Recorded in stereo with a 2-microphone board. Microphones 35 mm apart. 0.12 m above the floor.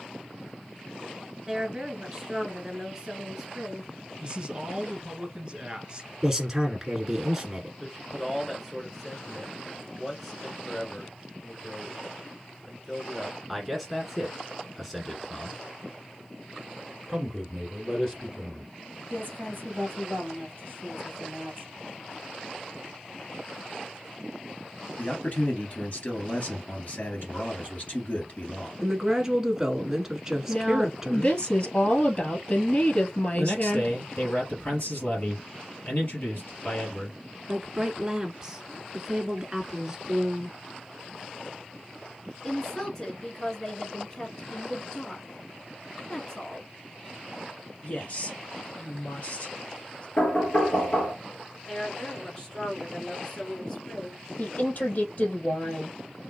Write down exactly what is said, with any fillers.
They are very much stronger than those sown in spring. This is all Republicans ask. Space and time appear to be infinite. But if you put all that sort of sentiment, once and forever, in the grave, and filled it up. I guess that's it, assented Tom. Come, good neighbor, let us be going. Yes, friends, we love you well enough to see us with your match. The opportunity to instill a lesson on the savage marauders was too good to be lost. In the gradual development of Jeff's now, character. This is all about the native mice. The next and day, they were at the Prince's levee and introduced by Edward. Like bright lamps, the fabled apples bloom. Insulted because they had been kept in the dark. That's all. Yes, you must. They are very much stronger than those sown in spring. The interdicted wine.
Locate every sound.
1.5 s a woman speaking: 20° right (ahead or behind), 1.5 m
4.2 s a man speaking: 30° right (ahead or behind), 1.3 m
6.2 s a man speaking: 10° right (ahead or behind), 1.5 m
7.8 s a man speaking: 10° left (ahead or behind), 1.5 m
13.5 s a man speaking: centre (ahead or behind), 1.5 m
17.1 s a man speaking: 15° left (ahead or behind), 1.2 m
19.1 s a woman speaking: 60° left (ahead or behind), 2.5 m
25.0 s a man speaking: 50° left (ahead or behind), 2 m
28.8 s a woman speaking: 10° right (ahead or behind), 1.1 m
30.5 s a woman speaking: 40° left (ahead or behind), 2.0 m
33.4 s a man speaking: 55° left (ahead or behind), 3 m
37.5 s a woman speaking: 20° right (ahead or behind), 1.3 m
42.4 s a woman speaking: 20° left (ahead or behind), 1.8 m
47.8 s a woman speaking: 45° left (ahead or behind), 3 m
50.2 s knocking: 40° left (ahead or behind), 2.5 m
51.7 s a woman speaking: 25° left (ahead or behind), 1.8 m
54.4 s a woman speaking: 60° left (ahead or behind), 3 m